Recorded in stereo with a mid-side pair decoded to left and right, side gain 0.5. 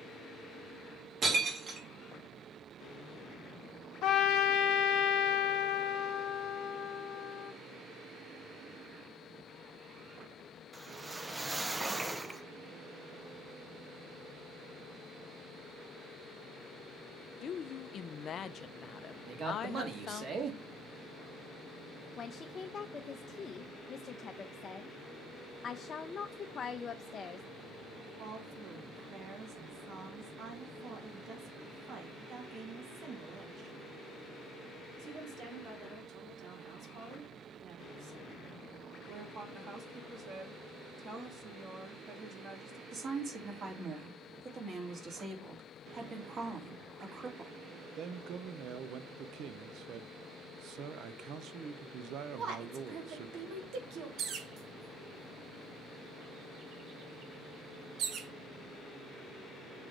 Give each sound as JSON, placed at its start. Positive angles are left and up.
{"t": 1.2, "sound": "breaking glass", "azimuth_deg": -45, "distance_m": 2.0}
{"t": 4.0, "sound": "a trumpet", "azimuth_deg": 65, "distance_m": 0.9}
{"t": 10.7, "sound": "a whoosh", "azimuth_deg": -15, "distance_m": 0.6}
{"t": 17.4, "sound": "a woman speaking", "azimuth_deg": 50, "distance_m": 0.5}
{"t": 19.3, "sound": "a man speaking", "azimuth_deg": -50, "distance_m": 2.0}
{"t": 22.2, "sound": "a woman speaking", "azimuth_deg": 45, "distance_m": 0.7}
{"t": 28.2, "sound": "a woman speaking", "azimuth_deg": -60, "distance_m": 2.0}
{"t": 35.0, "sound": "a woman speaking", "azimuth_deg": -60, "distance_m": 4.5}
{"t": 39.0, "sound": "a woman speaking", "azimuth_deg": -40, "distance_m": 2.0}
{"t": 42.9, "sound": "a woman speaking", "azimuth_deg": -50, "distance_m": 2.5}
{"t": 48.0, "sound": "a man speaking", "azimuth_deg": -65, "distance_m": 0.7}
{"t": 52.4, "sound": "a woman speaking", "azimuth_deg": -65, "distance_m": 1.5}
{"t": 54.2, "sound": "a bird", "azimuth_deg": -60, "distance_m": 0.9}